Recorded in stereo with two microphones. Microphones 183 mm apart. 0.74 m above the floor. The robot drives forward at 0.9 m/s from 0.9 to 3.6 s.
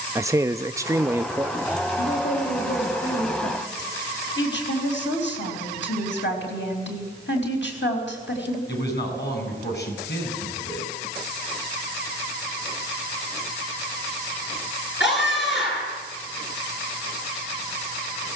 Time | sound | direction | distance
0.1 | a man speaking | 15° right (ahead or behind) | 0.6 m
2.0 | a woman speaking | 80° left | 5 m
8.7 | a man speaking | 70° left (ahead or behind) | 6 m
15.0 | a scream | 85° left | 9 m